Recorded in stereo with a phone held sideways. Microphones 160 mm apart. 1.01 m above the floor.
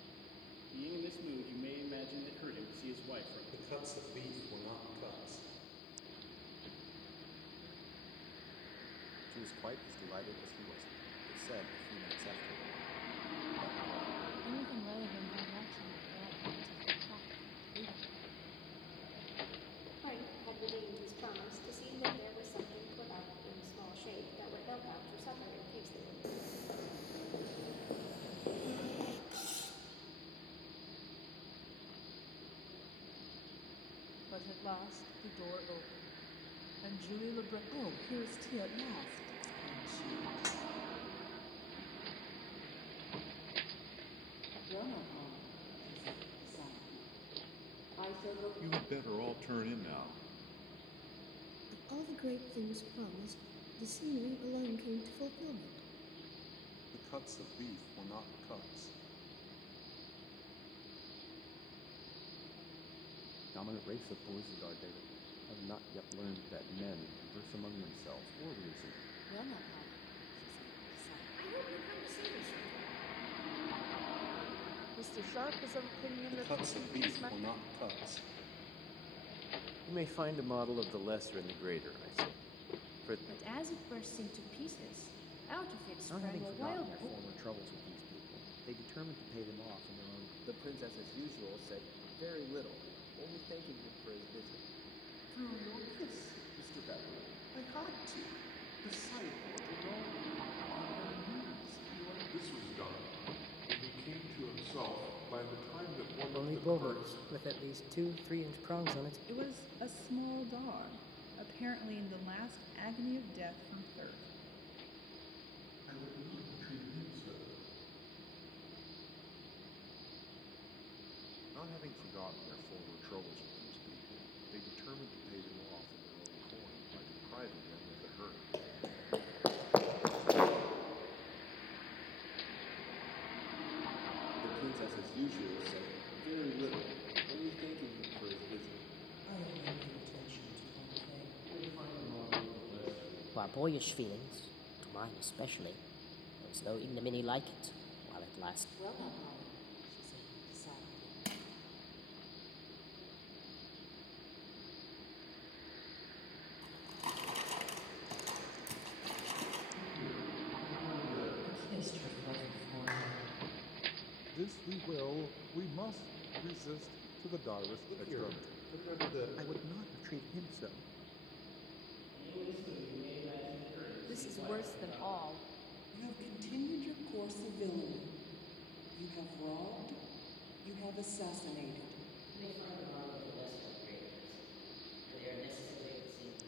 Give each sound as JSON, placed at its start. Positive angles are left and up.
{"t": 0.7, "sound": "a man speaking", "side_deg": -65, "distance_m": 1.3}
{"t": 3.5, "sound": "a man speaking", "side_deg": -70, "distance_m": 3.5}
{"t": 9.3, "sound": "a man speaking", "side_deg": -30, "distance_m": 0.9}
{"t": 14.4, "sound": "a woman speaking", "side_deg": -25, "distance_m": 1.0}
{"t": 20.0, "sound": "a woman speaking", "side_deg": 35, "distance_m": 3.5}
{"t": 26.2, "sound": "footsteps", "side_deg": 75, "distance_m": 4.0}
{"t": 29.3, "sound": "cutlery clinking", "side_deg": -50, "distance_m": 1.9}
{"t": 34.3, "sound": "a woman speaking", "side_deg": 40, "distance_m": 1.1}
{"t": 37.7, "sound": "a woman speaking", "side_deg": 25, "distance_m": 1.7}
{"t": 40.4, "sound": "dripping", "side_deg": -20, "distance_m": 0.6}
{"t": 44.7, "sound": "a woman speaking", "side_deg": 45, "distance_m": 2.0}
{"t": 48.6, "sound": "a man speaking", "side_deg": -60, "distance_m": 1.0}
{"t": 51.7, "sound": "a woman speaking", "side_deg": -80, "distance_m": 1.1}
{"t": 56.9, "sound": "a man speaking", "side_deg": 20, "distance_m": 1.2}
{"t": 63.5, "sound": "a man speaking", "side_deg": 10, "distance_m": 0.6}
{"t": 69.3, "sound": "a woman speaking", "side_deg": 45, "distance_m": 1.5}
{"t": 71.4, "sound": "a woman speaking", "side_deg": -75, "distance_m": 3.0}
{"t": 75.0, "sound": "a woman speaking", "side_deg": -20, "distance_m": 0.6}
{"t": 76.3, "sound": "a man speaking", "side_deg": -45, "distance_m": 1.8}
{"t": 79.9, "sound": "a man speaking", "side_deg": -15, "distance_m": 0.6}
{"t": 83.3, "sound": "a woman speaking", "side_deg": 10, "distance_m": 1.8}
{"t": 86.1, "sound": "a man speaking", "side_deg": -15, "distance_m": 0.6}
{"t": 90.4, "sound": "a man speaking", "side_deg": -25, "distance_m": 1.1}
{"t": 95.3, "sound": "a man speaking", "side_deg": 25, "distance_m": 2.5}
{"t": 102.3, "sound": "a man speaking", "side_deg": 0, "distance_m": 3.0}
{"t": 106.3, "sound": "a man speaking", "side_deg": -20, "distance_m": 0.7}
{"t": 109.3, "sound": "a woman speaking", "side_deg": -50, "distance_m": 1.2}
{"t": 115.9, "sound": "a man speaking", "side_deg": -70, "distance_m": 7.0}
{"t": 121.5, "sound": "a man speaking", "side_deg": -5, "distance_m": 1.5}
{"t": 128.5, "sound": "running footsteps", "side_deg": 20, "distance_m": 1.2}
{"t": 134.4, "sound": "a man speaking", "side_deg": -45, "distance_m": 2.0}
{"t": 139.3, "sound": "a woman speaking", "side_deg": 65, "distance_m": 5.5}
{"t": 141.4, "sound": "a man speaking", "side_deg": -25, "distance_m": 5.5}
{"t": 143.3, "sound": "a man speaking", "side_deg": 30, "distance_m": 0.6}
{"t": 148.8, "sound": "a woman speaking", "side_deg": 45, "distance_m": 3.0}
{"t": 151.2, "sound": "crushing", "side_deg": -65, "distance_m": 1.5}
{"t": 156.6, "sound": "a drawer", "side_deg": -45, "distance_m": 2.5}
{"t": 159.7, "sound": "a man speaking", "side_deg": -75, "distance_m": 8.5}
{"t": 161.4, "sound": "a woman speaking", "side_deg": -50, "distance_m": 6.0}
{"t": 162.9, "sound": "a clap", "side_deg": -10, "distance_m": 6.0}
{"t": 164.3, "sound": "a man speaking", "side_deg": 20, "distance_m": 0.6}
{"t": 167.9, "sound": "a man speaking", "side_deg": 50, "distance_m": 3.0}
{"t": 169.4, "sound": "a man speaking", "side_deg": -15, "distance_m": 0.6}
{"t": 172.2, "sound": "a man speaking", "side_deg": -55, "distance_m": 6.5}
{"t": 174.1, "sound": "a woman speaking", "side_deg": 20, "distance_m": 0.9}
{"t": 175.9, "sound": "a woman speaking", "side_deg": 60, "distance_m": 3.0}
{"t": 182.3, "sound": "a man speaking", "side_deg": -65, "distance_m": 9.5}